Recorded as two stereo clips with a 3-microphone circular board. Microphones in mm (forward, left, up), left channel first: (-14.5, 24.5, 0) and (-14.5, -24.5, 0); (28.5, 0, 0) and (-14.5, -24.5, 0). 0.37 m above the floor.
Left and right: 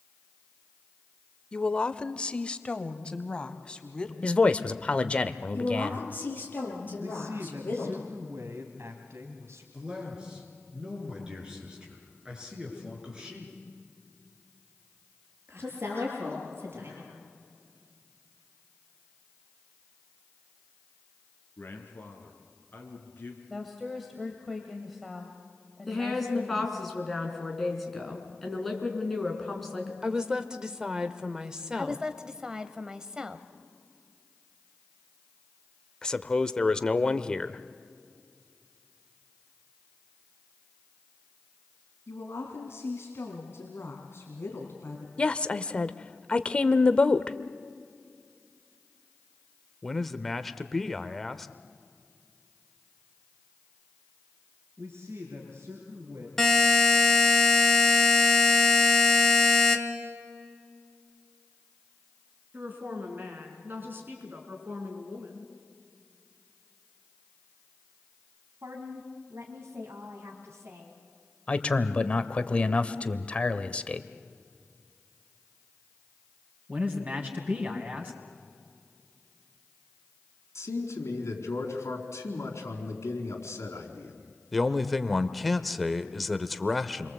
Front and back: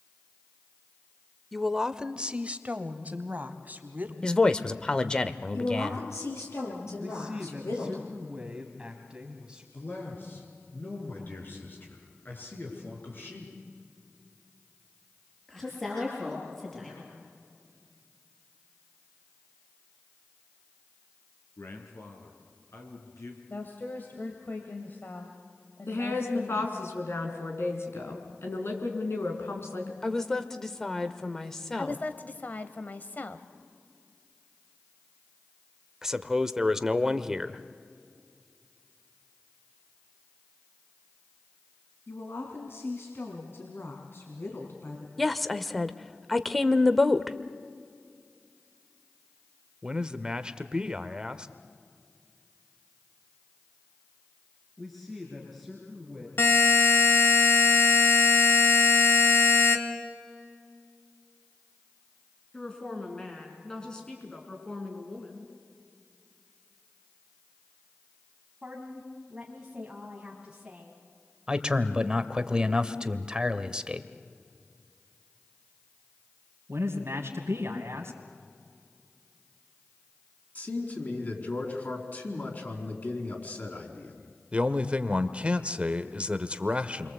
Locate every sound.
1.5 s a woman speaking: 120° left, 0.8 m; by 4.1 s 160° left, 2.5 m
4.2 s a man speaking: 75° left, 0.9 m
5.5 s a woman speaking: 40° left, 8 m
7.0 s a man speaking: 80° right, 2 m
9.7 s a man speaking: 15° right, 7 m
15.5 s a woman speaking: 55° right, 6.5 m
21.6 s a man speaking: 40° left, 5 m
23.5 s a woman speaking: straight ahead, 2 m
25.9 s a woman speaking: 5° left, 4.5 m
30.0 s a woman speaking: 40° right, 1.3 m
31.8 s a woman speaking: 15° right, 1.4 m
36.0 s a man speaking: 145° left, 0.9 m
42.1 s a woman speaking: 60° left, 3 m
45.2 s a woman speaking: 120° left, 0.9 m
49.8 s a man speaking: 175° left, 1.0 m
54.8 s a man speaking: 60° right, 5 m
56.4 s a buzzer: 10° left, 2 m
62.5 s a woman speaking: 45° right, 4.5 m
68.6 s a woman speaking: 75° right, 3 m
71.5 s a man speaking: 145° left, 1.2 m
76.7 s a man speaking: 140° right, 3 m
80.5 s a man speaking: 80° left, 4 m
84.5 s a man speaking: straight behind, 1.0 m